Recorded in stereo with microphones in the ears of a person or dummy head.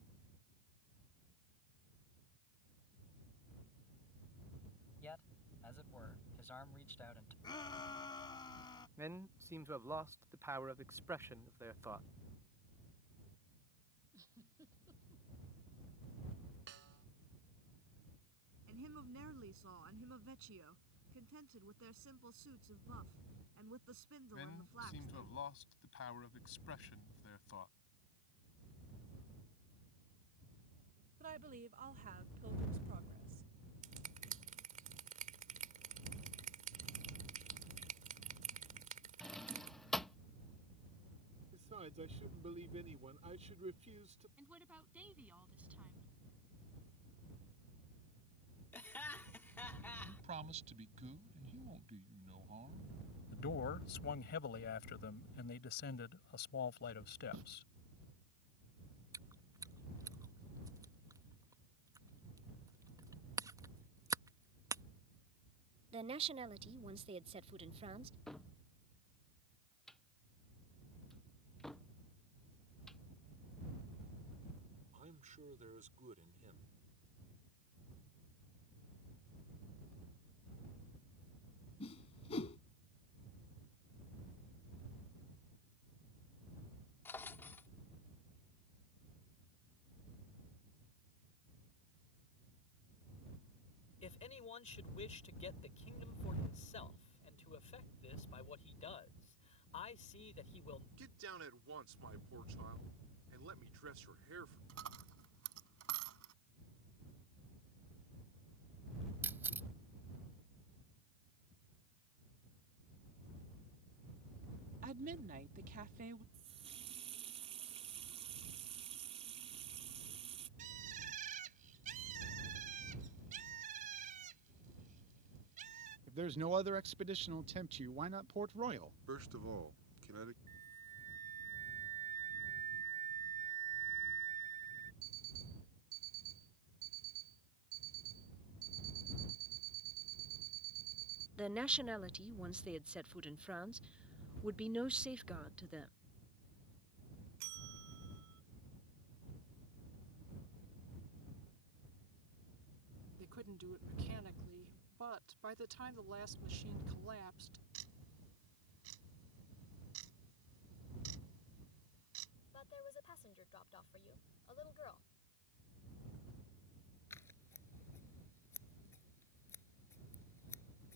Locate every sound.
5.0 s a man speaking: 5° left (ahead or behind)
7.4 s a shout: 30° left (ahead or behind)
9.0 s a man speaking: 20° right (ahead or behind)
14.1 s a giggle: 15° right (ahead or behind)
16.7 s a snare drum: 60° right (ahead or behind)
18.7 s a woman speaking: 70° right (ahead or behind)
24.3 s a man speaking: 85° left
31.2 s a woman speaking: 50° right (ahead or behind)
33.8 s a finger snap: 45° right (ahead or behind)
39.2 s a drawer: 10° left (ahead or behind)
41.5 s a man speaking: 40° right (ahead or behind)
44.4 s a woman speaking: 5° right (ahead or behind)
48.7 s laughter: 5° left (ahead or behind)
50.0 s a man speaking: 35° right (ahead or behind)
53.3 s a man speaking: 55° left (ahead or behind)
57.3 s footsteps: 80° right
59.1 s chewing: 20° right (ahead or behind)
65.9 s a woman speaking: 25° right (ahead or behind)
68.3 s a cupboard door: 5° right (ahead or behind)
74.9 s a man speaking: 45° right (ahead or behind)
81.8 s a whoosh: 40° left (ahead or behind)
87.0 s a drawer: 20° left (ahead or behind)
94.0 s a man speaking: 35° left (ahead or behind)
101.0 s a man speaking: 80° right
104.7 s a dropped coin: 80° right
109.2 s a camera shutter: 5° right (ahead or behind)
114.8 s a woman speaking: 45° right (ahead or behind)
116.3 s a running tap: 35° right (ahead or behind)
120.6 s a bird: 40° right (ahead or behind)
126.1 s a man speaking: 30° right (ahead or behind)
129.1 s a man speaking: 85° right
130.5 s a flute: 55° right (ahead or behind)
135.0 s an alarm clock: 70° right (ahead or behind)
141.4 s a woman speaking: centre (ahead or behind)
147.4 s a bell: 75° right (ahead or behind)
153.2 s a woman speaking: 85° right
157.7 s ticking: 75° right (ahead or behind)
162.5 s a woman speaking: 30° left (ahead or behind)
167.1 s scissors: 20° left (ahead or behind)